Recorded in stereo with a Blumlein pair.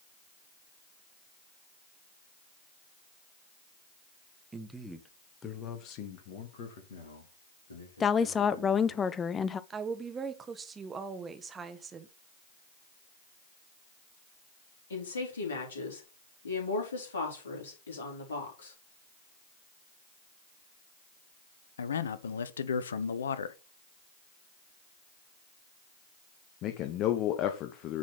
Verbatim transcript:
Indeed, their love seemed more perfect now than it had Dally saw it rowing toward her and held. I will be very close to you always, Hyacinth. In safety matches, the amorphous phosphorus is on the box. I ran up and lifted her from the water. Make a noble effort for the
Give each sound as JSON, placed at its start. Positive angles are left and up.
{"t": 4.5, "sound": "a man speaking", "azimuth_deg": -15, "distance_m": 1.4}
{"t": 8.0, "sound": "a woman speaking", "azimuth_deg": 20, "distance_m": 0.7}
{"t": 9.7, "sound": "a woman speaking", "azimuth_deg": -20, "distance_m": 1.3}
{"t": 14.9, "sound": "a woman speaking", "azimuth_deg": 65, "distance_m": 3.5}
{"t": 21.8, "sound": "a man speaking", "azimuth_deg": 70, "distance_m": 0.7}
{"t": 26.6, "sound": "a man speaking", "azimuth_deg": 35, "distance_m": 1.1}